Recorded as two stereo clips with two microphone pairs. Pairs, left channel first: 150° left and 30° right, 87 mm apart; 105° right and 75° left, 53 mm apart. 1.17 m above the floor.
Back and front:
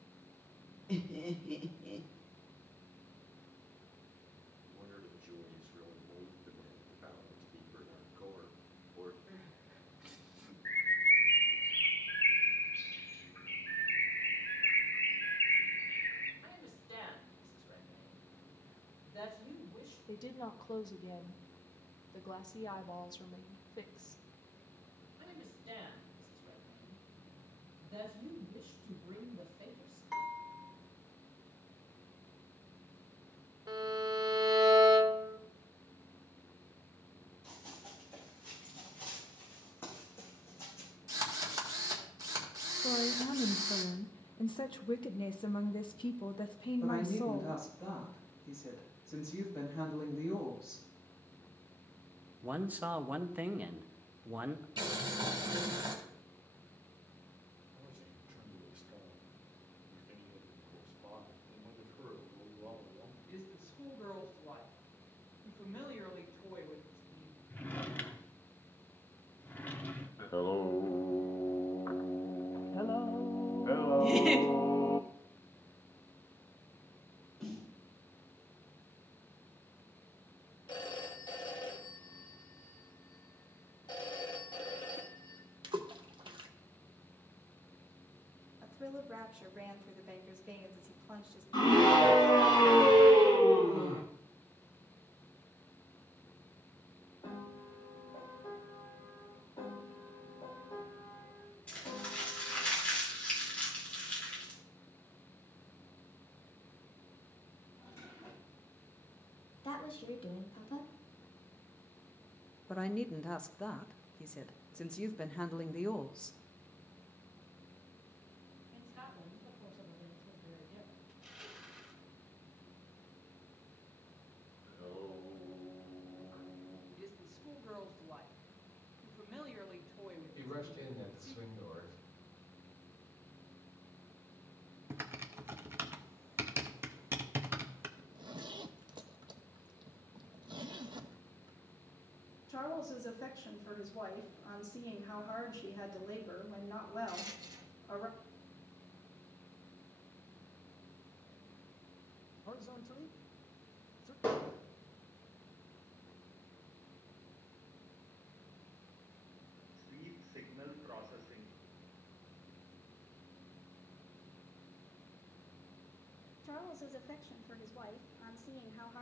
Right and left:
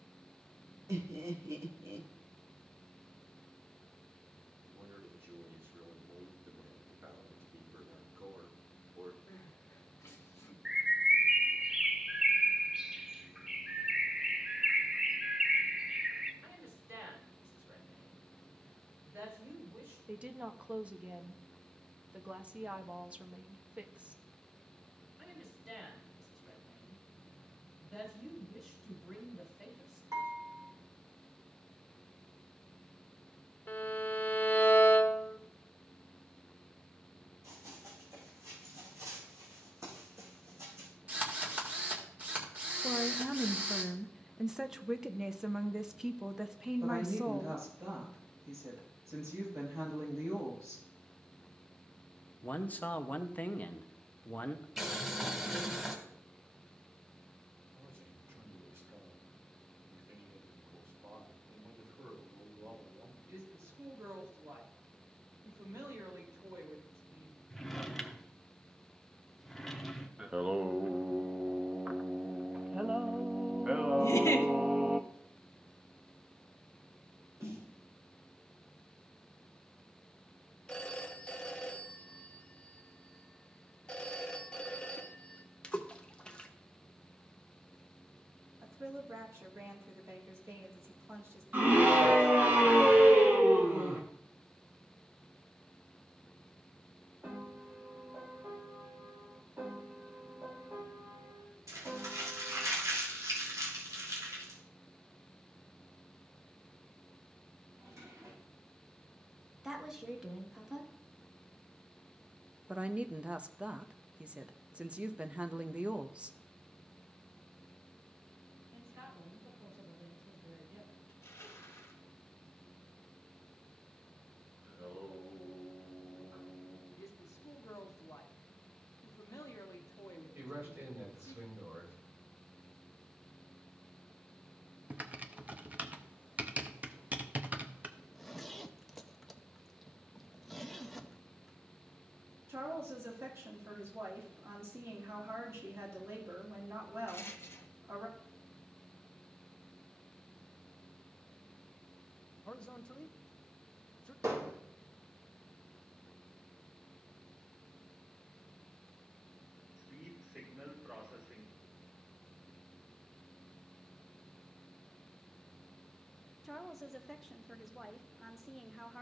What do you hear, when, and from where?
0.9 s laughter: 75° left, 2.0 m
4.7 s a man speaking: 45° left, 2.0 m
9.3 s crying: 110° right, 1.5 m
10.7 s a bird: 140° left, 0.6 m
16.4 s a woman speaking: 115° left, 5.5 m
20.1 s a woman speaking: 130° left, 0.8 m
25.2 s a woman speaking: 5° right, 2.5 m
30.1 s dishes clattering: 65° left, 5.5 m
33.7 s a violin: 60° right, 0.6 m
37.4 s running footsteps: 75° left, 4.5 m; by 40.9 s 95° left, 4 m
41.1 s a drill: 20° left, 1.9 m
42.8 s a woman speaking: 150° left, 0.7 m
46.8 s a woman speaking: 95° left, 5 m
52.4 s a man speaking: 70° right, 0.6 m
54.8 s boiling: 5° right, 2.5 m
57.8 s a man speaking: 45° left, 2.5 m
63.3 s a woman speaking: 90° left, 3 m
67.5 s a drawer: 175° left, 0.7 m
70.2 s singing: 135° left, 0.6 m
74.0 s a giggle: 110° right, 0.9 m
77.4 s a snare drum: 65° left, 3.5 m
80.7 s a phone ringing: straight behind, 1.1 m
85.6 s a splash: 35° right, 0.8 m
88.6 s a woman speaking: 45° left, 1.8 m
91.5 s a scream: 125° left, 5.5 m
97.2 s a piano: 120° left, 3 m
101.7 s crumpling: 75° left, 3 m
107.8 s a drawer: 90° left, 5 m
109.6 s a woman speaking: 155° left, 1.5 m
112.7 s a woman speaking: 75° left, 0.5 m
118.7 s a man speaking: 50° left, 4 m
121.1 s crushing: 110° right, 1.8 m
124.6 s singing: 95° left, 6 m
127.0 s a woman speaking: 120° right, 1.3 m
130.3 s a man speaking: 120° left, 5 m
134.9 s typing on a keyboard: 25° left, 0.6 m
138.0 s a zipper: 15° right, 0.6 m
142.5 s a woman speaking: 110° left, 2.0 m
147.1 s a rattle: 65° right, 0.8 m
152.4 s a man speaking: straight behind, 0.5 m
154.2 s hammering: 85° left, 4 m
159.8 s a man speaking: 5° right, 1.9 m
166.4 s a woman speaking: 155° left, 0.5 m